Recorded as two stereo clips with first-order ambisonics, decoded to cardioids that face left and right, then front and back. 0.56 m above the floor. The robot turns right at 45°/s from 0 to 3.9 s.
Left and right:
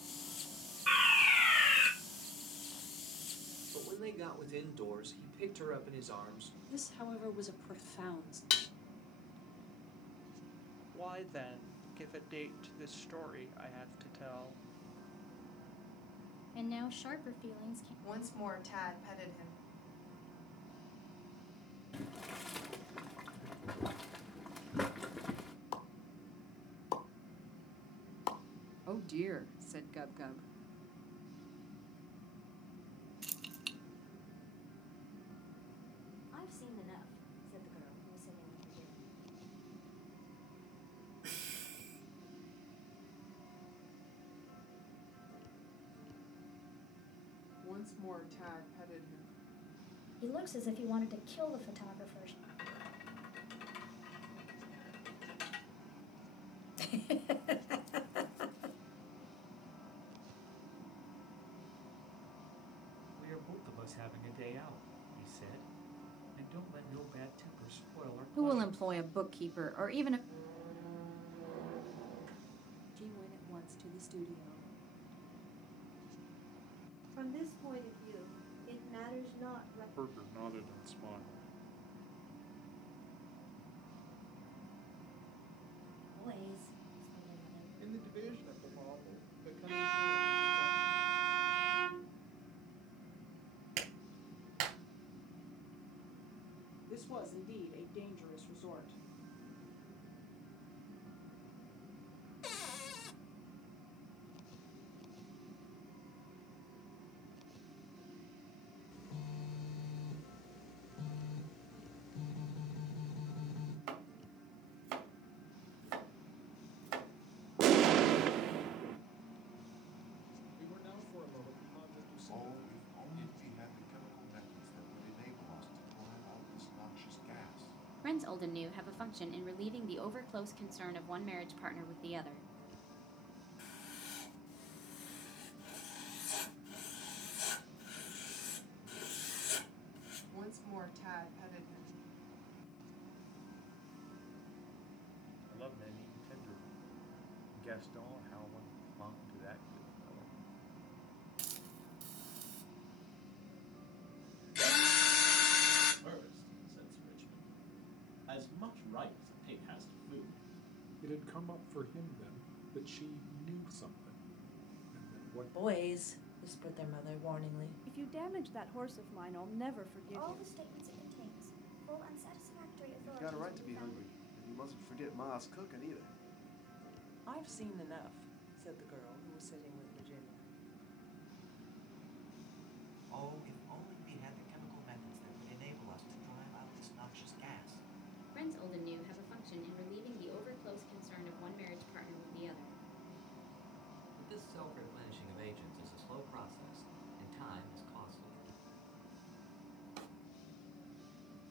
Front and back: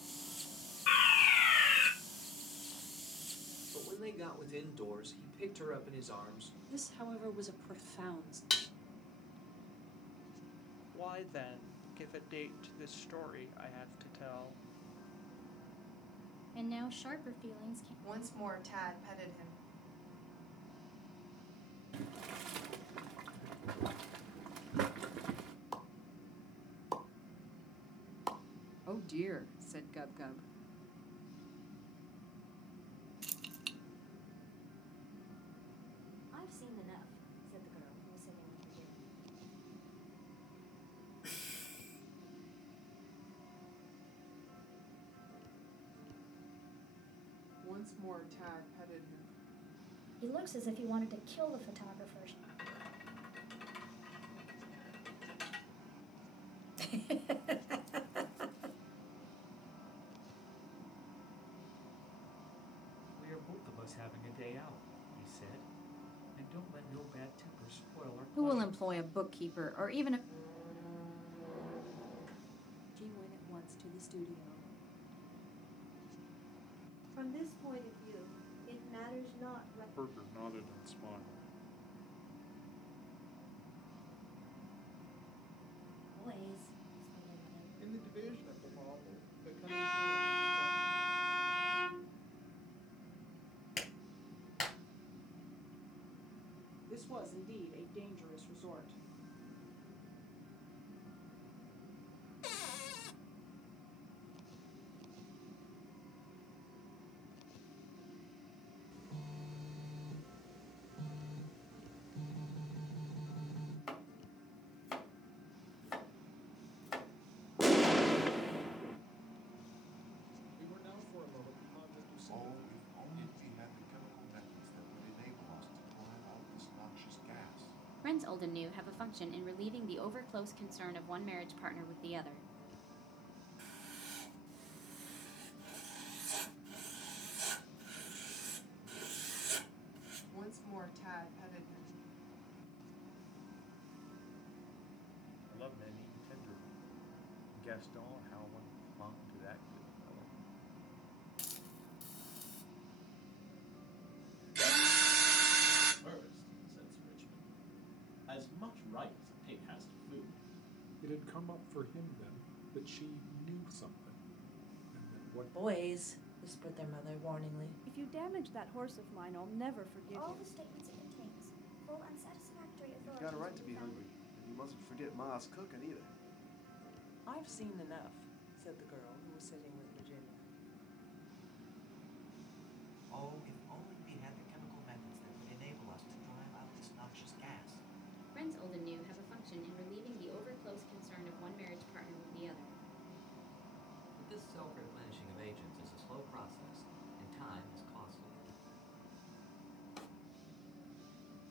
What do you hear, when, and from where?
0.9 s a fire alarm: 5° left, 3.5 m; by 1.9 s 50° left, 3.5 m
3.7 s a man speaking: 100° right, 2.5 m; by 6.6 s 95° right, 2.5 m
6.7 s a woman speaking: 125° left, 1.5 m
8.5 s dishes clattering: 70° left, 1.1 m
10.9 s a woman speaking: 5° right, 0.8 m
16.6 s a woman speaking: 80° left, 1.0 m
18.0 s a woman speaking: 135° left, 3.5 m
21.9 s boiling: 165° left, 1.0 m
25.7 s a pop: 95° left, 1.2 m
28.9 s a woman speaking: 110° right, 0.8 m
33.2 s keys jangling: 150° right, 0.5 m
36.3 s a woman speaking: 130° left, 2.5 m
41.2 s breathing: 70° right, 4 m
47.6 s a woman speaking: 150° left, 1.3 m
50.2 s a woman speaking: 145° left, 2.5 m
52.4 s a rattle: 75° left, 1.0 m
56.8 s a giggle: 105° left, 1.1 m
63.2 s a man speaking: 70° right, 2.5 m
68.4 s a woman speaking: 85° right, 0.7 m
70.3 s a squeak: 90° right, 0.7 m
73.0 s a woman speaking: 60° right, 0.9 m
77.2 s a woman speaking: 125° right, 1.9 m
80.0 s a man speaking: 75° right, 0.8 m
86.2 s a woman speaking: 75° right, 3.5 m
87.8 s a woman speaking: 95° right, 3 m
89.7 s a violin: 55° right, 1.6 m
93.8 s a clap: 65° right, 3.5 m
96.9 s a woman speaking: 105° left, 1.1 m
102.4 s a cupboard door: 30° left, 0.6 m
108.9 s a phone buzzing: 100° left, 1.5 m
113.9 s chopping: 70° right, 2.5 m
117.6 s an explosion: 90° right, 0.6 m
120.6 s a man speaking: 145° left, 2.5 m
122.3 s a man speaking: 150° left, 3 m
128.0 s a woman speaking: 150° right, 1.1 m
133.6 s writing: 125° left, 3 m
140.3 s a woman speaking: 80° right, 4 m
145.5 s a man speaking: 10° right, 1.1 m
151.4 s a hiss: 70° right, 1.9 m
154.6 s a drill: 135° left, 3.5 m
156.0 s a man speaking: 85° right, 3.5 m
161.0 s a man speaking: 150° right, 1.3 m
165.5 s a woman speaking: 90° left, 1.7 m
167.9 s a woman speaking: 170° right, 0.6 m
170.1 s a woman speaking: 105° right, 2.5 m
173.0 s a man speaking: 50° left, 1.1 m
177.3 s a woman speaking: 25° right, 1.0 m
183.1 s a man speaking: 100° right, 4.5 m
188.3 s a woman speaking: 85° left, 2.5 m
194.2 s a man speaking: 100° right, 4.5 m
200.0 s a drawer: 80° right, 1.2 m